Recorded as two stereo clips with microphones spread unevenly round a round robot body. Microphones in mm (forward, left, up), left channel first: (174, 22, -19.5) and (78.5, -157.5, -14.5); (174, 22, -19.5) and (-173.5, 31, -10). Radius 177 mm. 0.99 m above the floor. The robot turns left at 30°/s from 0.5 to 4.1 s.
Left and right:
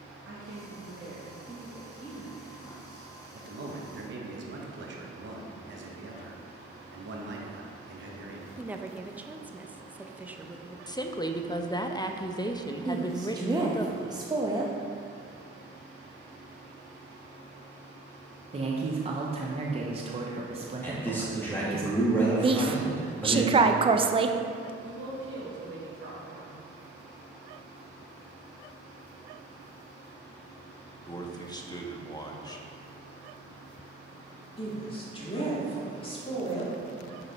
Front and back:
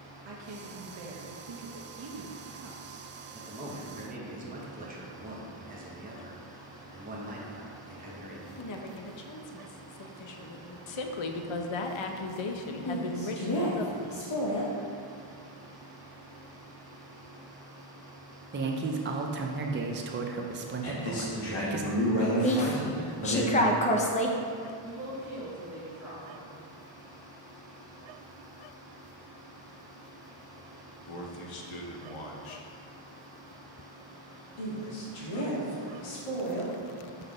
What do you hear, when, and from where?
0.2 s a woman speaking: 165° right, 1.1 m; by 3.0 s 120° left, 1.1 m
3.3 s a man speaking: 95° right, 1.1 m; by 8.5 s 115° right, 1.1 m
8.6 s a woman speaking: 35° right, 0.7 m
10.9 s a woman speaking: 10° right, 0.7 m
12.8 s a woman speaking: 45° right, 0.9 m
18.5 s a man speaking: 155° right, 0.6 m
20.8 s a man speaking: 20° right, 2.0 m
22.4 s a woman speaking: 60° right, 0.5 m
24.8 s a woman speaking: 100° right, 2.5 m
31.1 s a man speaking: 10° right, 1.2 m
34.6 s a woman speaking: straight ahead, 2.5 m